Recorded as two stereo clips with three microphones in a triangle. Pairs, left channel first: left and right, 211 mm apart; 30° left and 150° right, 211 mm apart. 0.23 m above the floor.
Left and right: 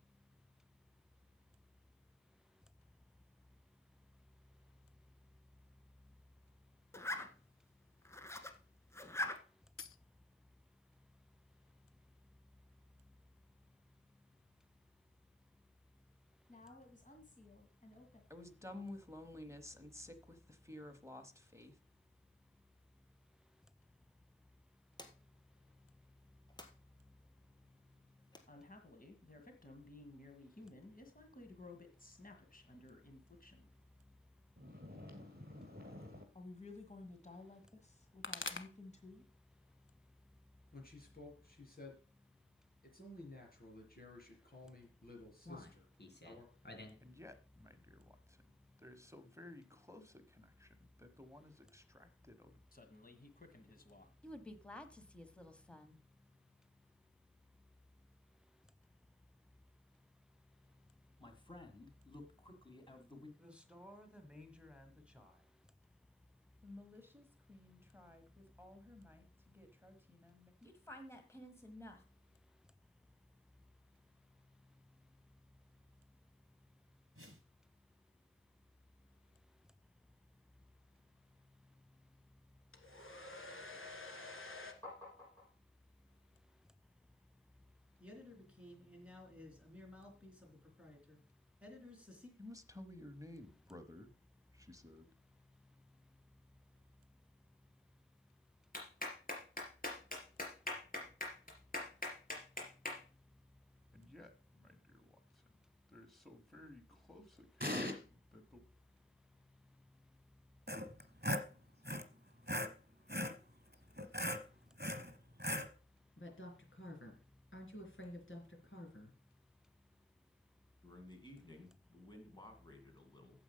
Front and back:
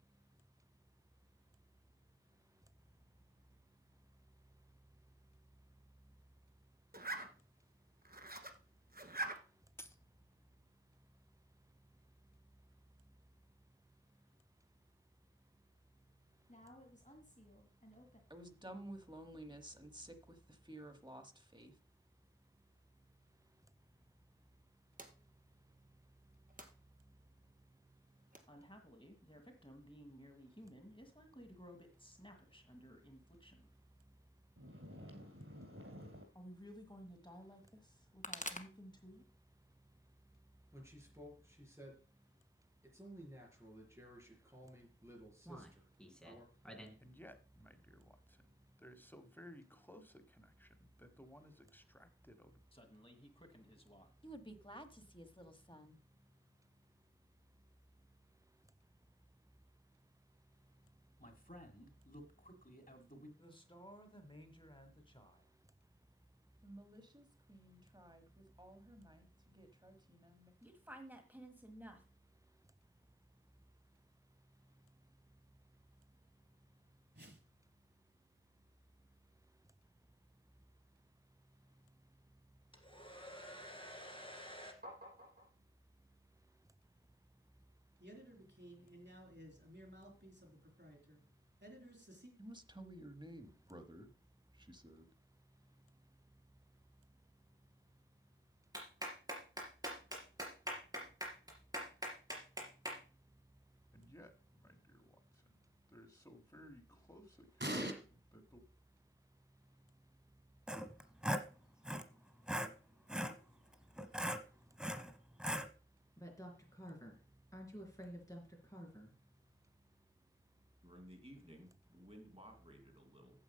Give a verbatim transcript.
Now it was unsealed and open. I was dumb with loneliness and sick with the fear of lost faith. Unhappily, their victim, being merely human, is likely to grow a bit snappish under infliction. Are we really going to die like this, without anything to eat? When she spoke, she said, "It's only natural that Jerry should call me little sister." Why? He said. Or then. And yet, my dear Watson, there is so very close a connection that the one is extracted of. Suddenly, he quickened his walk. You would be glad to see his little son. My friend looked quickly out of the window. The star, the manger, and the child. The malicious queen tried with all her might to get Troutina. You'd find that penance enough. The editor became, and now is, a mere mouthpiece of the proprietor. Editors secede. You must tell me your name, brother, she said. And yet, my dear Watson, there is so very close a connection that the... But Doctor Carver, aren't you afraid of Doctor Carver? During the evening, the wind moderated a little,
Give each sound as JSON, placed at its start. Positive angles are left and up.
{"t": 6.9, "sound": "a zipper", "azimuth_deg": 170, "distance_m": 1.1}
{"t": 9.8, "sound": "a dropped coin", "azimuth_deg": 105, "distance_m": 0.6}
{"t": 16.5, "sound": "a woman speaking", "azimuth_deg": 65, "distance_m": 1.9}
{"t": 18.3, "sound": "a woman speaking", "azimuth_deg": -145, "distance_m": 1.1}
{"t": 25.0, "sound": "a drawer", "azimuth_deg": 160, "distance_m": 1.4}
{"t": 28.5, "sound": "a woman speaking", "azimuth_deg": 80, "distance_m": 1.6}
{"t": 34.6, "sound": "snoring", "azimuth_deg": -135, "distance_m": 1.9}
{"t": 36.4, "sound": "a woman speaking", "azimuth_deg": 80, "distance_m": 1.5}
{"t": 38.2, "sound": "a pop", "azimuth_deg": 80, "distance_m": 0.8}
{"t": 40.7, "sound": "a man speaking", "azimuth_deg": 135, "distance_m": 4.5}
{"t": 45.5, "sound": "a man speaking", "azimuth_deg": 115, "distance_m": 2.5}
{"t": 47.0, "sound": "a man speaking", "azimuth_deg": -35, "distance_m": 1.0}
{"t": 52.7, "sound": "a man speaking", "azimuth_deg": 80, "distance_m": 1.7}
{"t": 54.2, "sound": "a woman speaking", "azimuth_deg": 15, "distance_m": 1.0}
{"t": 61.2, "sound": "a man speaking", "azimuth_deg": 35, "distance_m": 1.9}
{"t": 63.4, "sound": "a man speaking", "azimuth_deg": -10, "distance_m": 1.3}
{"t": 66.6, "sound": "a woman speaking", "azimuth_deg": -150, "distance_m": 1.2}
{"t": 70.6, "sound": "a woman speaking", "azimuth_deg": 145, "distance_m": 1.5}
{"t": 77.2, "sound": "a whoosh", "azimuth_deg": -110, "distance_m": 1.2}
{"t": 82.7, "sound": "a hair dryer", "azimuth_deg": 95, "distance_m": 1.6}
{"t": 84.8, "sound": "tapping", "azimuth_deg": 165, "distance_m": 5.5}
{"t": 88.0, "sound": "a man speaking", "azimuth_deg": -175, "distance_m": 3.5}
{"t": 92.4, "sound": "a man speaking", "azimuth_deg": -135, "distance_m": 0.9}
{"t": 98.7, "sound": "a clap", "azimuth_deg": 140, "distance_m": 3.5}
{"t": 103.9, "sound": "a man speaking", "azimuth_deg": 5, "distance_m": 1.1}
{"t": 107.6, "sound": "an explosion", "azimuth_deg": -130, "distance_m": 2.0}
{"t": 110.7, "sound": "sawing", "azimuth_deg": -65, "distance_m": 1.0}
{"t": 116.2, "sound": "a woman speaking", "azimuth_deg": 105, "distance_m": 4.0}
{"t": 120.8, "sound": "a man speaking", "azimuth_deg": 155, "distance_m": 2.5}